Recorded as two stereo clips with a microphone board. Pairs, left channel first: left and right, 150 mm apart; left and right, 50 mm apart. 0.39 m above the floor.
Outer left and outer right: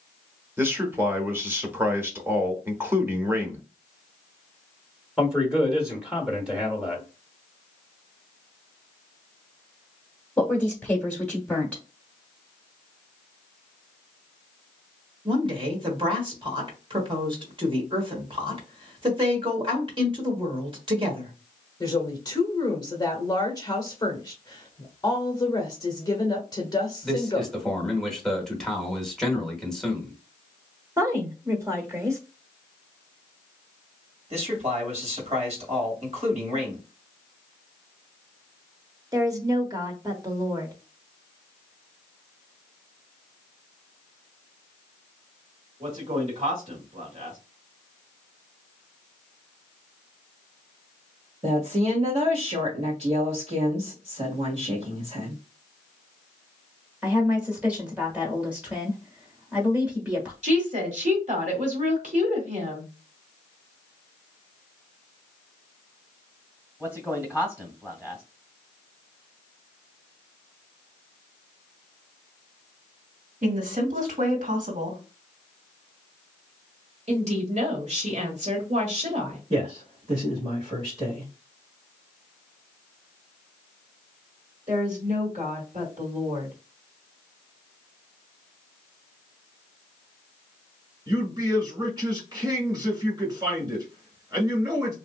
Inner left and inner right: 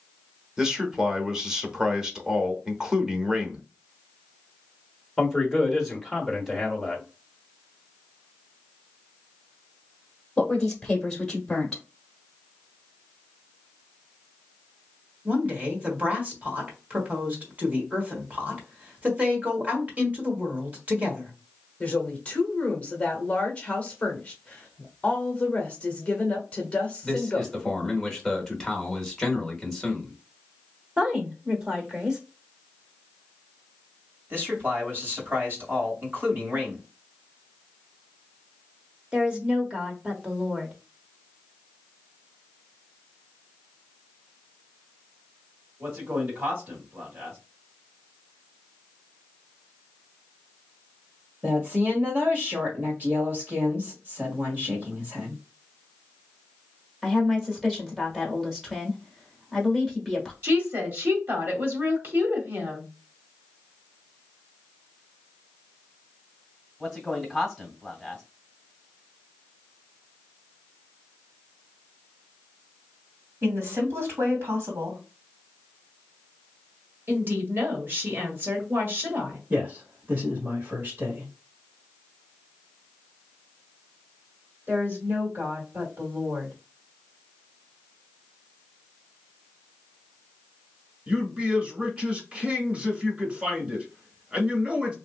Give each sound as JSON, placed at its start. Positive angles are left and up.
{"t": 0.6, "sound": "a man speaking", "side_deg": -15, "distance_m": 0.9}
{"t": 5.2, "sound": "a man speaking", "side_deg": -5, "distance_m": 1.2}
{"t": 10.4, "sound": "a woman speaking", "side_deg": 5, "distance_m": 1.1}
{"t": 15.2, "sound": "a woman speaking", "side_deg": -35, "distance_m": 1.4}
{"t": 21.8, "sound": "a woman speaking", "side_deg": 25, "distance_m": 1.4}
{"t": 27.0, "sound": "a man speaking", "side_deg": 5, "distance_m": 1.1}
{"t": 31.0, "sound": "a woman speaking", "side_deg": -20, "distance_m": 1.1}
{"t": 34.3, "sound": "a man speaking", "side_deg": -50, "distance_m": 2.0}
{"t": 39.1, "sound": "a woman speaking", "side_deg": -25, "distance_m": 0.8}
{"t": 45.8, "sound": "a man speaking", "side_deg": -45, "distance_m": 1.7}
{"t": 51.4, "sound": "a woman speaking", "side_deg": -45, "distance_m": 1.6}
{"t": 57.0, "sound": "a woman speaking", "side_deg": -10, "distance_m": 1.4}
{"t": 60.4, "sound": "a woman speaking", "side_deg": -55, "distance_m": 1.7}
{"t": 66.8, "sound": "a man speaking", "side_deg": -10, "distance_m": 1.6}
{"t": 73.4, "sound": "a woman speaking", "side_deg": -60, "distance_m": 2.5}
{"t": 77.1, "sound": "a woman speaking", "side_deg": -50, "distance_m": 1.5}
{"t": 79.5, "sound": "a man speaking", "side_deg": -40, "distance_m": 1.9}
{"t": 84.7, "sound": "a woman speaking", "side_deg": -50, "distance_m": 2.0}
{"t": 91.1, "sound": "a man speaking", "side_deg": -25, "distance_m": 1.7}